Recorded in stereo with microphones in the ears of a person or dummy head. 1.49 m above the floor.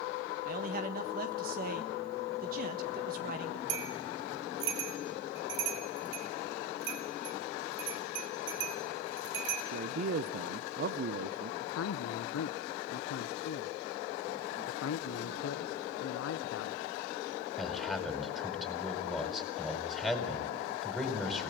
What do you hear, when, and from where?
0.5 s a man speaking: 45° right (ahead or behind), 1.2 m
3.7 s a bell: 60° right (ahead or behind), 3 m
9.7 s a man speaking: 50° right (ahead or behind), 0.6 m
11.6 s a man speaking: 80° left, 0.7 m
17.6 s a man speaking: 10° left (ahead or behind), 4.5 m